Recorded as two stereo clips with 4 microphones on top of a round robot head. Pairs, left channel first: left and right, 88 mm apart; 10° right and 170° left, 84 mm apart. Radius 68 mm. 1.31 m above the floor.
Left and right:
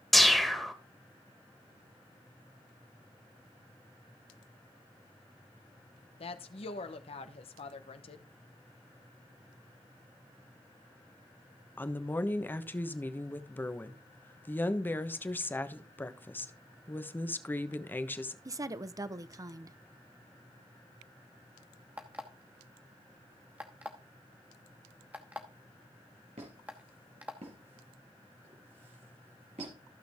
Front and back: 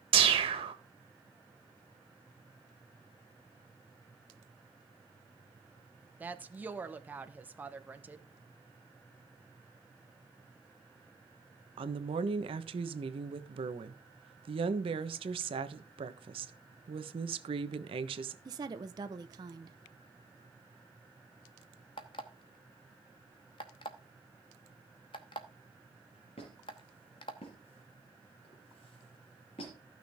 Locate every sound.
0.1 s a whoosh: straight behind, 2 m
6.2 s a woman speaking: 100° left, 1.0 m
11.8 s a woman speaking: 160° left, 1.1 m
18.4 s a woman speaking: 140° right, 0.8 m
22.0 s an alarm clock: 15° right, 0.8 m
26.4 s a squeak: 50° right, 4.5 m